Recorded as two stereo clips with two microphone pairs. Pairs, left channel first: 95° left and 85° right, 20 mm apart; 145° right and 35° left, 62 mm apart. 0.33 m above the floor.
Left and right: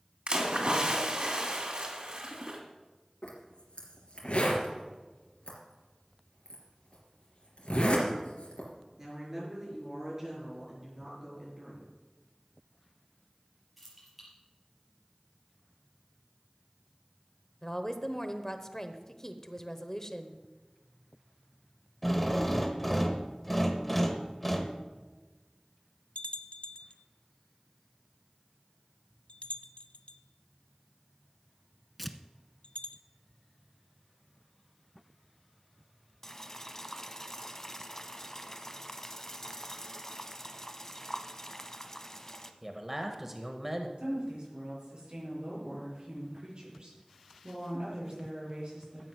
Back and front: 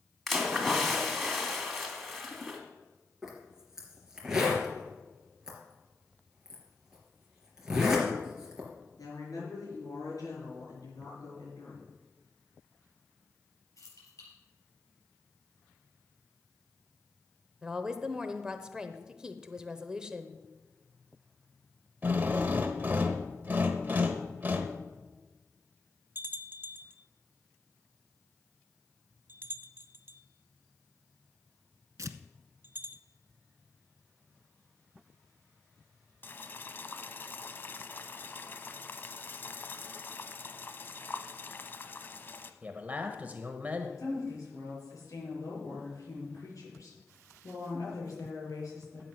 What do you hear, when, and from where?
0.3 s a splash: 60° right, 2.5 m
3.2 s a zipper: 115° left, 3 m
9.0 s a woman speaking: 155° right, 6 m
13.8 s keys jangling: 175° right, 5 m
17.6 s a woman speaking: 85° left, 0.9 m
22.0 s a drill: 5° left, 1.3 m
26.1 s a bell: 85° left, 0.6 m
32.0 s tearing paper: straight ahead, 0.7 m
36.2 s boiling: 160° left, 0.7 m
42.6 s a man speaking: 20° right, 1.1 m
44.0 s a woman speaking: 120° right, 7 m